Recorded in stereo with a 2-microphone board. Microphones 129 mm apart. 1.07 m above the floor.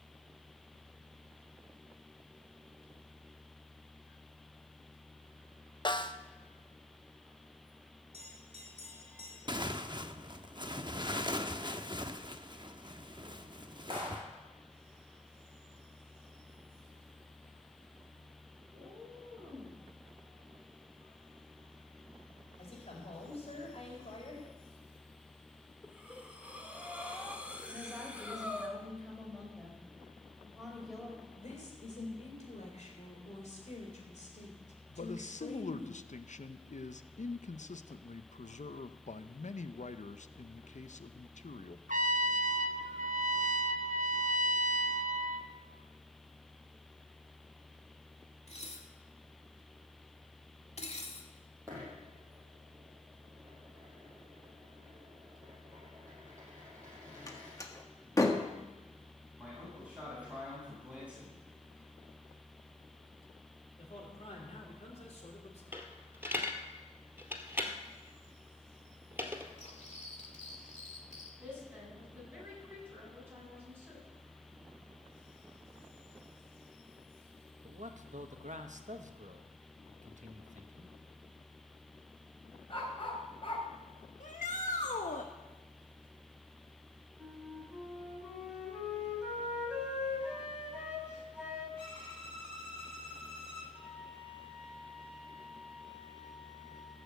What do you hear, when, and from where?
5.8 s a snare drum: 35° left (ahead or behind), 0.7 m
8.1 s a bell: 50° right (ahead or behind), 5.5 m
9.5 s tearing paper: 35° right (ahead or behind), 0.7 m
13.9 s a clap: 45° right (ahead or behind), 5.5 m
18.7 s a cat meowing: 20° right (ahead or behind), 5.5 m
22.6 s a woman speaking: 55° left (ahead or behind), 4.5 m
25.8 s breathing: 10° right (ahead or behind), 1.5 m
27.7 s a woman speaking: centre (ahead or behind), 4.5 m
31.4 s a woman speaking: 65° left (ahead or behind), 4 m
34.9 s a man speaking: 70° left (ahead or behind), 0.6 m
41.9 s a trumpet: 85° right, 0.7 m
48.5 s dishes clattering: 55° left (ahead or behind), 1.7 m
51.7 s a dropped coin: 25° right (ahead or behind), 6 m
57.3 s a door slam: 25° left (ahead or behind), 1.6 m
59.4 s a man speaking: 10° right (ahead or behind), 6.5 m
63.8 s a man speaking: 60° left (ahead or behind), 3.5 m
65.7 s a dropped coin: 15° right (ahead or behind), 2 m
69.6 s cutlery clinking: 65° left (ahead or behind), 2 m
71.4 s a woman speaking: 15° right (ahead or behind), 7 m
77.6 s a man speaking: 75° right (ahead or behind), 1.2 m
82.7 s a dog barking: 45° left (ahead or behind), 3 m
84.2 s a shout: 85° left, 1.0 m
87.2 s a flute: 10° right (ahead or behind), 4 m
91.8 s a violin: 45° right (ahead or behind), 5 m
93.7 s a flute: 60° left (ahead or behind), 3.5 m